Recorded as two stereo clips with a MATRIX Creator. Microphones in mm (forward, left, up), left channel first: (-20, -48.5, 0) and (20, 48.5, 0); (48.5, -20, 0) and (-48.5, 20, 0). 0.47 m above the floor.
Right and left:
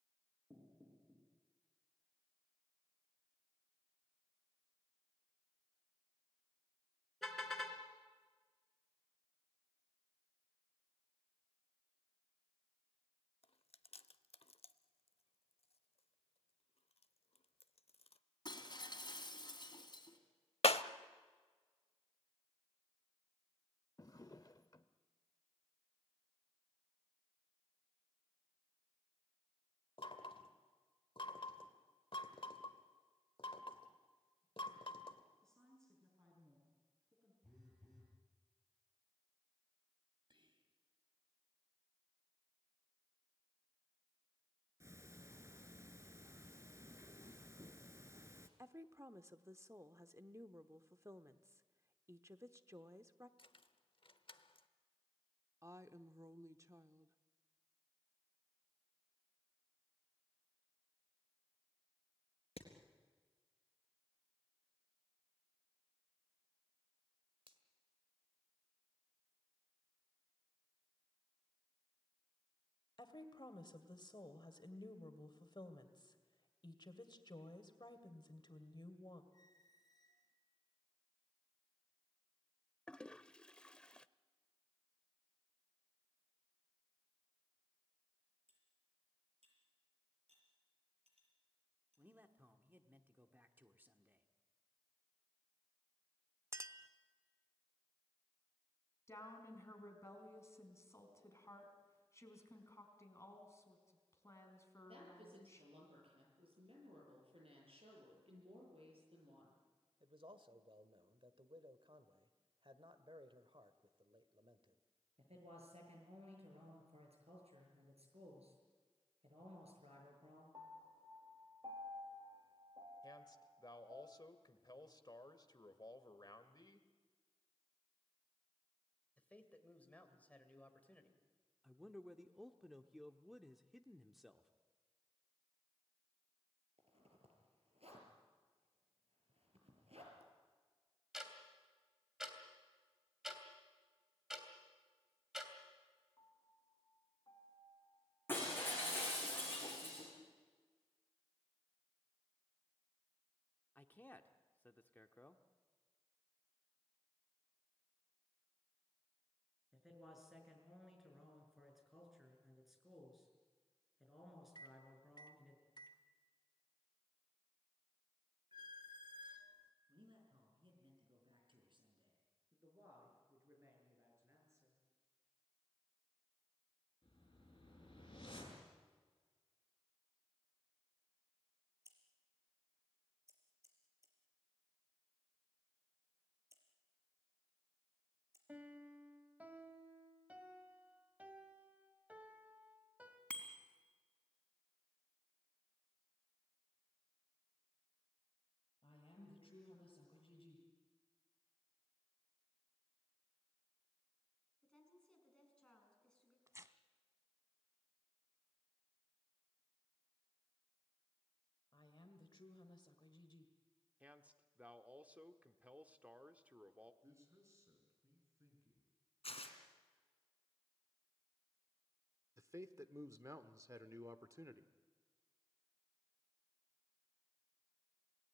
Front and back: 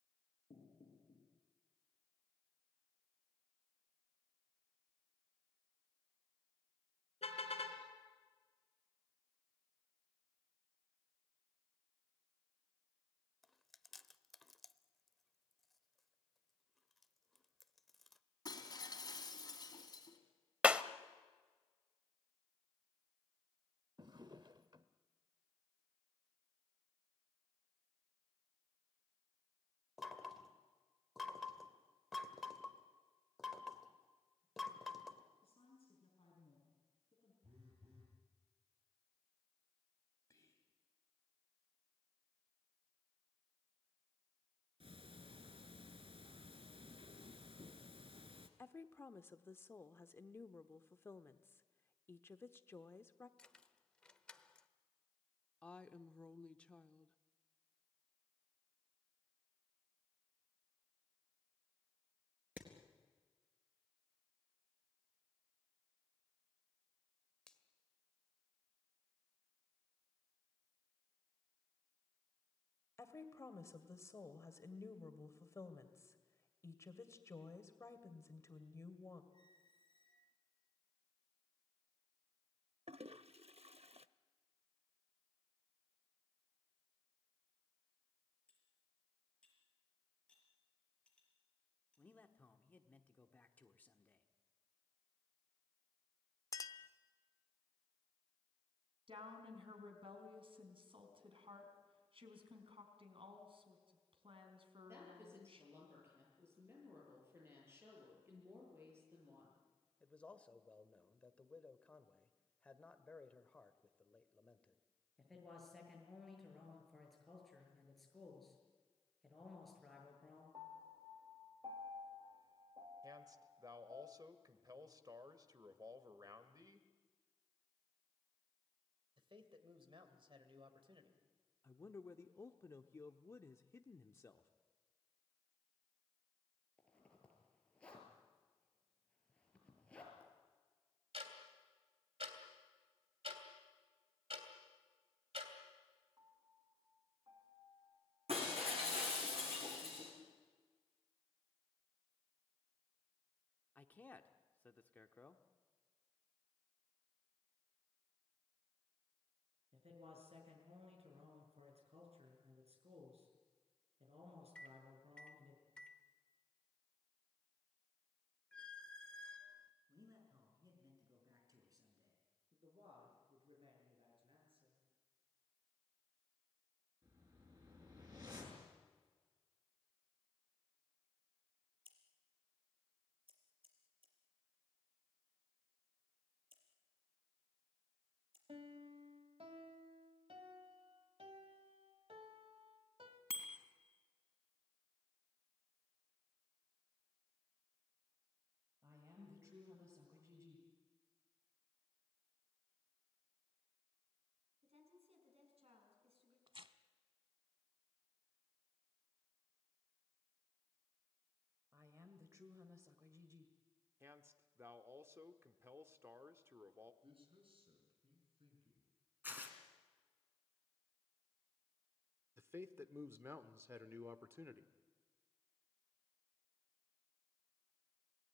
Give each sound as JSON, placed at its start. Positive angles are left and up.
{"t": 0.5, "sound": "knocking", "azimuth_deg": -5, "distance_m": 5.0}
{"t": 7.2, "sound": "a car horn", "azimuth_deg": -25, "distance_m": 3.0}
{"t": 13.4, "sound": "chewing", "azimuth_deg": -110, "distance_m": 0.6}
{"t": 18.4, "sound": "breaking glass", "azimuth_deg": -70, "distance_m": 2.5}
{"t": 20.6, "sound": "breaking glass", "azimuth_deg": -125, "distance_m": 0.7}
{"t": 24.0, "sound": "a drawer", "azimuth_deg": -160, "distance_m": 0.8}
{"t": 30.0, "sound": "knocking", "azimuth_deg": -115, "distance_m": 1.9}
{"t": 35.4, "sound": "a woman speaking", "azimuth_deg": 10, "distance_m": 5.5}
{"t": 37.4, "sound": "a phone buzzing", "azimuth_deg": 155, "distance_m": 6.5}
{"t": 40.3, "sound": "whispering", "azimuth_deg": 35, "distance_m": 3.5}
{"t": 44.8, "sound": "ticking", "azimuth_deg": 130, "distance_m": 1.7}
{"t": 48.6, "sound": "a woman speaking", "azimuth_deg": 30, "distance_m": 0.9}
{"t": 53.4, "sound": "keys jangling", "azimuth_deg": -100, "distance_m": 0.9}
{"t": 55.6, "sound": "a woman speaking", "azimuth_deg": 45, "distance_m": 0.8}
{"t": 62.6, "sound": "hammering", "azimuth_deg": -130, "distance_m": 3.5}
{"t": 67.5, "sound": "a finger snap", "azimuth_deg": 60, "distance_m": 1.9}
{"t": 73.0, "sound": "a woman speaking", "azimuth_deg": -80, "distance_m": 2.0}
{"t": 79.3, "sound": "a squeak", "azimuth_deg": -60, "distance_m": 2.5}
{"t": 82.9, "sound": "a toilet flushing", "azimuth_deg": 165, "distance_m": 0.5}
{"t": 88.5, "sound": "cutlery clinking", "azimuth_deg": 60, "distance_m": 7.0}
{"t": 92.0, "sound": "a man speaking", "azimuth_deg": 25, "distance_m": 1.4}
{"t": 96.5, "sound": "a clink", "azimuth_deg": 15, "distance_m": 0.8}
{"t": 99.1, "sound": "a woman speaking", "azimuth_deg": -175, "distance_m": 4.0}
{"t": 104.9, "sound": "a woman speaking", "azimuth_deg": 90, "distance_m": 9.0}
{"t": 110.0, "sound": "a man speaking", "azimuth_deg": 55, "distance_m": 1.5}
{"t": 115.2, "sound": "a man speaking", "azimuth_deg": 65, "distance_m": 7.0}
{"t": 120.5, "sound": "a piano", "azimuth_deg": 115, "distance_m": 3.5}
{"t": 123.0, "sound": "a man speaking", "azimuth_deg": -155, "distance_m": 1.5}
{"t": 129.2, "sound": "a man speaking", "azimuth_deg": 175, "distance_m": 2.5}
{"t": 131.6, "sound": "a man speaking", "azimuth_deg": -20, "distance_m": 0.9}
{"t": 136.8, "sound": "a zipper", "azimuth_deg": 55, "distance_m": 4.5}
{"t": 141.1, "sound": "ticking", "azimuth_deg": 150, "distance_m": 3.0}
{"t": 146.2, "sound": "a piano", "azimuth_deg": -160, "distance_m": 3.5}
{"t": 148.3, "sound": "breaking glass", "azimuth_deg": 175, "distance_m": 9.5}
{"t": 153.8, "sound": "a man speaking", "azimuth_deg": -70, "distance_m": 0.9}
{"t": 159.7, "sound": "a man speaking", "azimuth_deg": 155, "distance_m": 6.0}
{"t": 164.6, "sound": "a microwave", "azimuth_deg": -100, "distance_m": 1.2}
{"t": 168.5, "sound": "a squeak", "azimuth_deg": 55, "distance_m": 1.2}
{"t": 169.9, "sound": "a man speaking", "azimuth_deg": 105, "distance_m": 6.5}
{"t": 172.5, "sound": "a man speaking", "azimuth_deg": 130, "distance_m": 7.5}
{"t": 177.0, "sound": "a whoosh", "azimuth_deg": -155, "distance_m": 8.0}
{"t": 181.8, "sound": "scissors", "azimuth_deg": 130, "distance_m": 4.0}
{"t": 188.5, "sound": "a piano", "azimuth_deg": 140, "distance_m": 1.9}
{"t": 193.3, "sound": "a bicycle bell", "azimuth_deg": -35, "distance_m": 3.0}
{"t": 198.8, "sound": "a woman speaking", "azimuth_deg": -145, "distance_m": 8.0}
{"t": 204.6, "sound": "a woman speaking", "azimuth_deg": 165, "distance_m": 5.5}
{"t": 206.5, "sound": "tearing paper", "azimuth_deg": 125, "distance_m": 0.7}
{"t": 211.7, "sound": "a woman speaking", "azimuth_deg": -145, "distance_m": 1.7}
{"t": 214.0, "sound": "a man speaking", "azimuth_deg": 125, "distance_m": 1.1}
{"t": 217.0, "sound": "a man speaking", "azimuth_deg": 130, "distance_m": 5.5}
{"t": 219.2, "sound": "tearing paper", "azimuth_deg": -130, "distance_m": 2.5}
{"t": 222.4, "sound": "a man speaking", "azimuth_deg": 105, "distance_m": 1.0}